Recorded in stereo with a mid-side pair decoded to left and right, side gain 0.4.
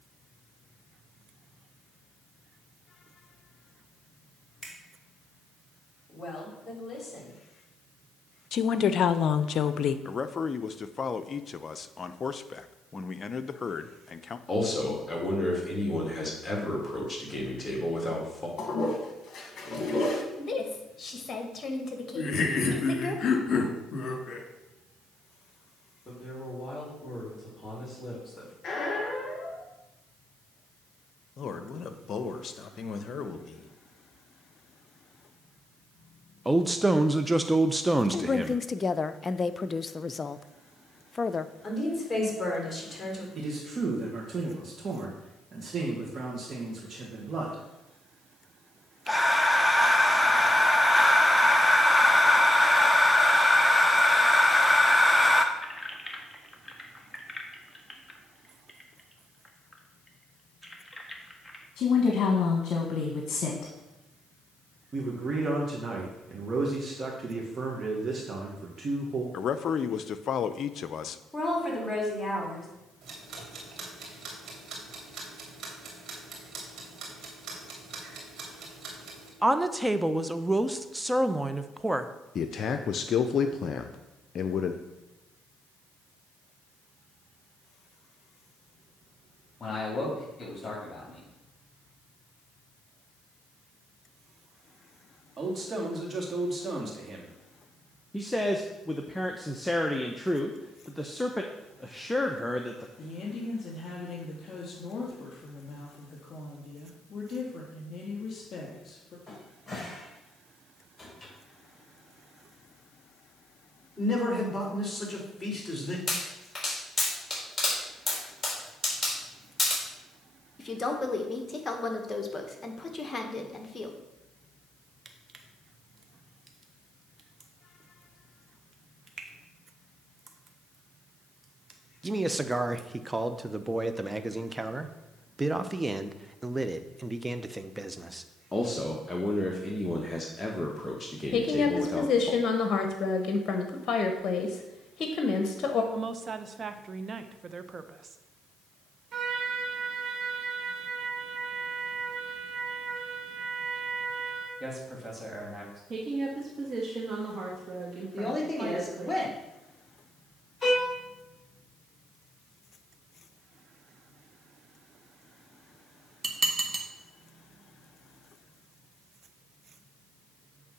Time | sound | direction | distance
4.6 | a finger snap | 15° right | 2.5 m
6.1 | a woman speaking | 35° left | 4 m
8.5 | a woman speaking | 65° left | 0.6 m
10.1 | a man speaking | 45° left | 0.6 m
14.5 | a man speaking | 20° left | 3 m
18.6 | a toilet flushing | 60° left | 1.5 m
20.4 | a woman speaking | 45° left | 1.8 m
22.1 | laughter | 55° left | 2 m
26.1 | a man speaking | 25° left | 3.5 m
28.6 | a squeak | 55° left | 2.5 m
31.4 | a man speaking | 60° left | 0.9 m
36.5 | a man speaking | 15° right | 0.6 m
38.0 | a woman speaking | 35° left | 0.5 m
41.6 | a woman speaking | 20° left | 4 m
43.4 | a man speaking | 50° right | 2 m
49.1 | breathing | 10° left | 1.0 m
55.5 | keys jangling | 10° left | 1.6 m
61.8 | a woman speaking | 65° left | 1.3 m
64.9 | a man speaking | 45° right | 1.7 m
69.3 | a man speaking | 65° left | 0.5 m
71.3 | a woman speaking | 5° left | 4 m
73.0 | ticking | 65° right | 3 m
79.4 | a woman speaking | 10° right | 0.7 m
82.3 | a man speaking | 60° left | 0.6 m
89.6 | a man speaking | 40° left | 3 m
95.4 | a man speaking | 45° right | 2.5 m
98.1 | a man speaking | 5° left | 0.8 m
103.0 | a woman speaking | 55° left | 3 m
109.3 | a cupboard door | 25° left | 3.5 m
114.0 | a man speaking | 20° left | 4.5 m
116.1 | a pop | 20° left | 4.5 m
120.6 | a woman speaking | 30° left | 1.6 m
125.0 | crushing | 40° right | 1.1 m
132.0 | a man speaking | 20° right | 0.8 m
138.5 | a man speaking | 15° left | 1.2 m
141.3 | a woman speaking | 60° left | 1.0 m
145.9 | a woman speaking | 45° right | 0.8 m
149.1 | a trumpet | 65° right | 1.8 m
154.6 | a man speaking | 20° right | 3 m
155.9 | a woman speaking | 55° right | 1.7 m
158.1 | a woman speaking | 10° left | 3.5 m
160.6 | a violin | 30° left | 3.5 m
166.2 | dishes clattering | 35° right | 1.3 m